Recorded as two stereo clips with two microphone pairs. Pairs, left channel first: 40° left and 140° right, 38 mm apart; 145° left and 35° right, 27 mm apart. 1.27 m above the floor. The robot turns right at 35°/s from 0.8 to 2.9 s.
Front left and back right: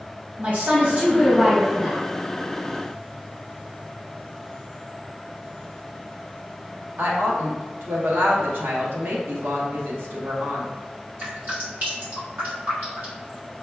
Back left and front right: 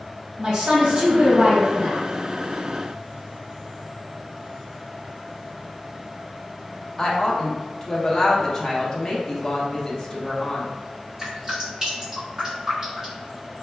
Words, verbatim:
My son is too good a rider for that. I oughtn't to have allowed the child to make these long visits to her aunt.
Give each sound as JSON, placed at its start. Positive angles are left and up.
{"t": 0.4, "sound": "a woman speaking", "azimuth_deg": -105, "distance_m": 0.7}
{"t": 7.0, "sound": "a woman speaking", "azimuth_deg": -150, "distance_m": 0.7}
{"t": 11.2, "sound": "dripping", "azimuth_deg": -105, "distance_m": 1.5}